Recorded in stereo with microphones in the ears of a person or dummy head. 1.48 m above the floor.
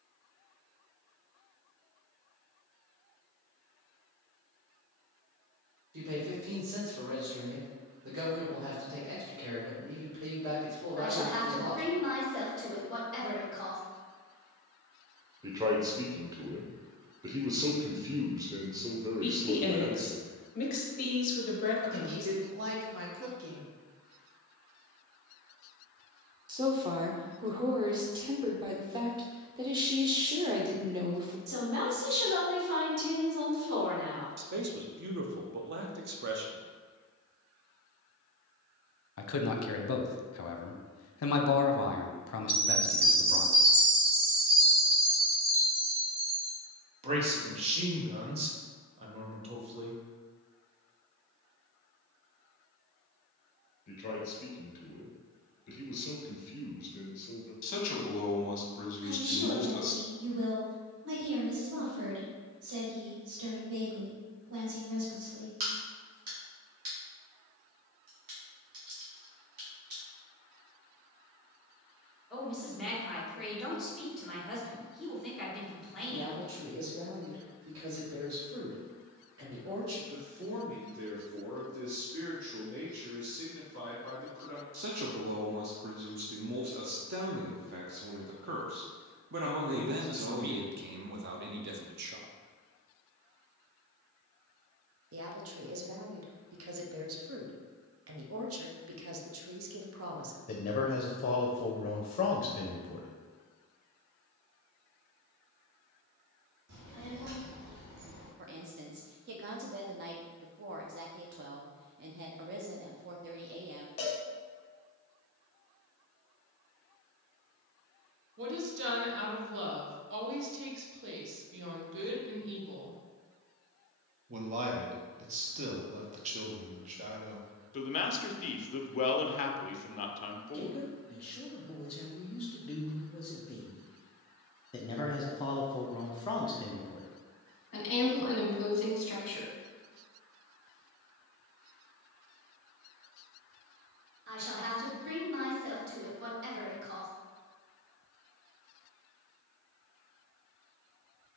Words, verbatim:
If you pay fifteen cents for registering it, the government will have to take extra care of it and even pay you back its full I shall value if have you to lost it. bring myself to it, whatever it costs. They tried speaking to him, but he was so confused and so very Beat slow the to eggs. answer. Mix these with the And he breadcrumbs. didn't like my cooking. So far, her horror is tempered by the fact that she is sure I didn't know before. So Mousy should only find things on the floor now. His face was beautiful, but lacked expression. I could not carry both, however, and my bar of iron promised best against the Bronx. Brace of machine guns, I murmured hopefully. They tried speaking to him, but he was so confused and so very... Such a blow must produce I'm the sure, most... Mousy, you will... My dear Missus Lawford, said he, stirring vaguely, glancing restlessly. Oh, Missus Magpie, pray don't speak to my husband. He will think I've been complaining. The apple tree is valued because it bears fruit. And the orchard... The forming, therefore, of this spiritual nature is signified by the production... Such a blow must produce the most astounding effects when it occurs. But among the events, for me, it came without any definite shock. The apple tree is valued because it bears fruit, and the orchard because the trees give promise. That never has a fall of full-grown frogs been reported. For instance, he had gone to bed the night before exactly at twelve and had arisen at four thirty a m What is done out of love always takes place beyond good and evil. When lighted, it still left the children in shadow. So the master thief lived well and happily from that time forward. Jacob, be sure the boys how you used to do when you was a baby. That never has a fall of full-grown frogs been reported. An ample and imposing structure. I shall have to bring myself to it, whatever it costs.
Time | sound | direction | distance
5.9 | a man speaking | 60° right (ahead or behind) | 1.6 m
11.0 | a woman speaking | 5° right (ahead or behind) | 1.9 m
15.4 | a man speaking | 20° right (ahead or behind) | 0.7 m
19.2 | a woman speaking | 45° left (ahead or behind) | 1.0 m
21.9 | a woman speaking | 75° right (ahead or behind) | 1.0 m
26.5 | a woman speaking | 20° right (ahead or behind) | 0.7 m
31.5 | a woman speaking | 55° right (ahead or behind) | 1.6 m
34.4 | a man speaking | 55° right (ahead or behind) | 0.6 m
39.2 | a man speaking | 80° left | 0.7 m
42.5 | a chime | 60° right (ahead or behind) | 1.3 m
47.0 | a man speaking | 35° right (ahead or behind) | 1.0 m
53.9 | a man speaking | 50° left (ahead or behind) | 1.8 m
57.6 | a man speaking | 45° left (ahead or behind) | 1.3 m
59.0 | a woman speaking | 65° right (ahead or behind) | 1.8 m
65.6 | a crack | 45° right (ahead or behind) | 1.1 m
72.3 | a woman speaking | centre (ahead or behind) | 1.9 m
76.1 | a woman speaking | 80° right | 1.8 m
80.1 | a man speaking | 80° right | 1.7 m
84.7 | a man speaking | 50° right (ahead or behind) | 0.5 m
89.7 | a man speaking | 55° right (ahead or behind) | 0.6 m
95.1 | a woman speaking | 75° right (ahead or behind) | 0.8 m
100.5 | a man speaking | 35° left (ahead or behind) | 0.5 m
106.7 | a child speaking | 55° right (ahead or behind) | 1.8 m
108.4 | a woman speaking | 45° right (ahead or behind) | 0.6 m
114.0 | a cowbell | 20° left (ahead or behind) | 0.9 m
118.4 | a woman speaking | 70° right (ahead or behind) | 1.1 m
124.3 | a man speaking | 40° right (ahead or behind) | 0.9 m
127.7 | a man speaking | 40° left (ahead or behind) | 0.7 m
130.5 | a man speaking | 5° left (ahead or behind) | 0.7 m
134.7 | a man speaking | 25° left (ahead or behind) | 0.7 m
137.7 | a woman speaking | 40° left (ahead or behind) | 1.8 m
144.3 | a woman speaking | 65° right (ahead or behind) | 1.7 m